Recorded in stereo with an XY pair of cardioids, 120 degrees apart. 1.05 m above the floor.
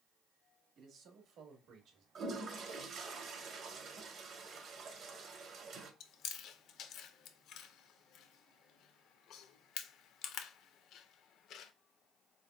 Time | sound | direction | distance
0.8 | a man speaking | 55° right | 1.7 m
2.1 | a toilet flushing | 60° right | 1.5 m
6.0 | chewing | 70° left | 0.6 m